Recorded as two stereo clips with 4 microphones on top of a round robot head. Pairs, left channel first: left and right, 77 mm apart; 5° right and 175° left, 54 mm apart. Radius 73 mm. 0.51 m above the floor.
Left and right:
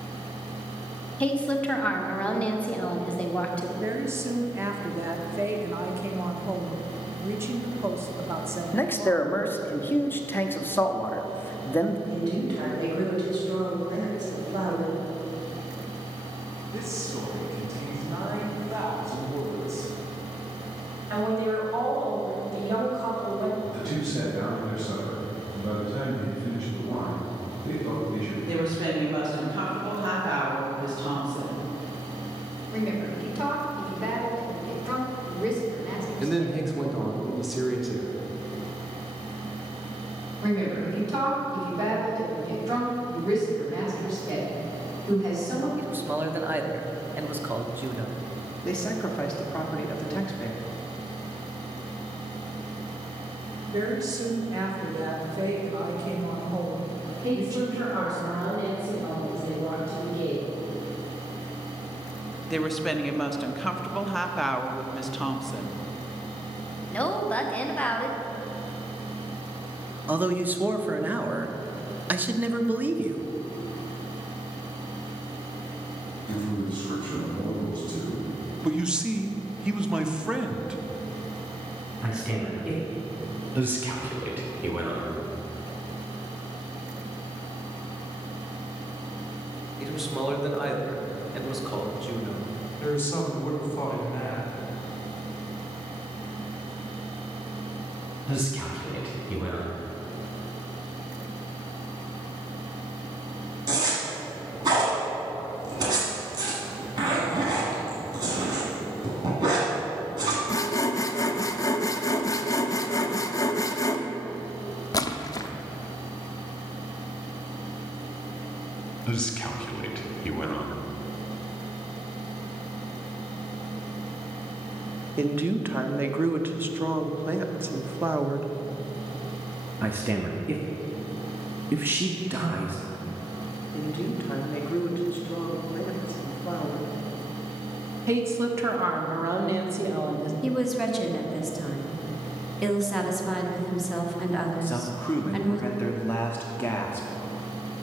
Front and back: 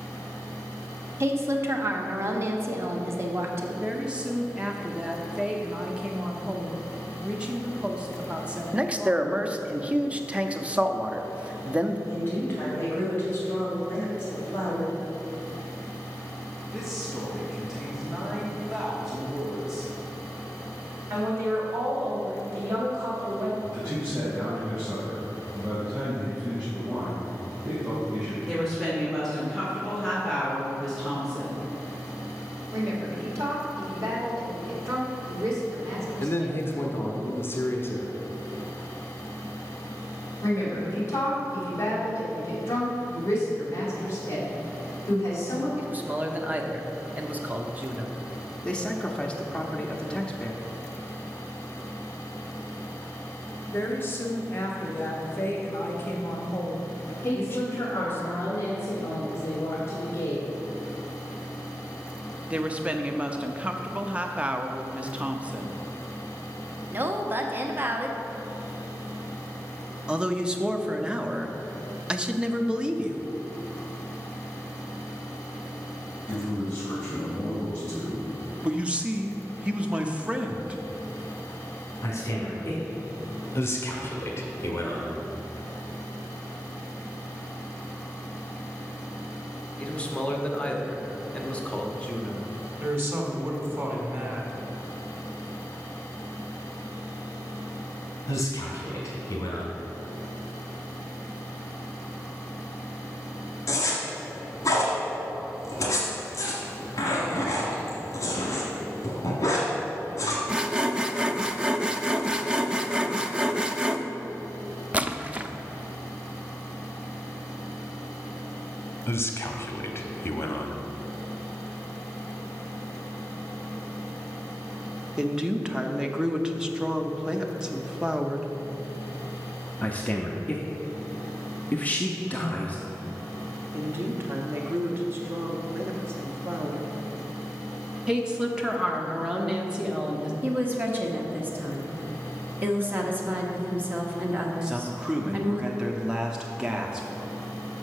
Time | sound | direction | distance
1.2 | a woman speaking | 160° left | 1.1 m
3.8 | a woman speaking | 125° right | 0.9 m
8.7 | a man speaking | 125° left | 0.8 m
12.1 | a woman speaking | 60° right | 2.5 m
16.7 | a man speaking | 105° right | 1.2 m
21.1 | a woman speaking | 140° right | 3 m
23.6 | a man speaking | 120° right | 3 m
28.5 | a woman speaking | 95° right | 2.0 m
32.7 | a woman speaking | 155° right | 2.5 m
36.2 | a man speaking | straight ahead | 1.0 m
40.4 | a woman speaking | 50° right | 3 m
45.8 | a man speaking | 140° right | 0.9 m
48.6 | a man speaking | 40° left | 0.9 m
53.7 | a woman speaking | 55° right | 1.4 m
57.2 | a woman speaking | 45° right | 1.7 m
62.5 | a woman speaking | 175° left | 0.6 m
66.9 | a woman speaking | 155° left | 0.9 m
70.1 | a man speaking | 130° right | 0.7 m
76.3 | a man speaking | 80° right | 3 m
78.6 | a man speaking | 155° right | 0.8 m
82.0 | a man speaking | 15° right | 2 m
83.5 | a man speaking | 30° right | 1.7 m
89.8 | a man speaking | 5° right | 1.3 m
92.8 | a man speaking | 145° left | 1.9 m
98.3 | a man speaking | 25° right | 2.5 m
103.7 | a zipper | 45° right | 1.6 m
110.5 | sawing | 105° left | 0.6 m
114.9 | a splash | 110° left | 0.6 m
119.1 | a man speaking | 15° left | 1.1 m
125.2 | a woman speaking | 125° right | 0.8 m
129.8 | a man speaking | 50° right | 0.8 m
133.7 | a woman speaking | 145° left | 1.0 m
138.1 | a woman speaking | 115° right | 1.1 m
140.4 | a woman speaking | straight behind | 1.4 m
144.6 | a man speaking | 115° left | 0.9 m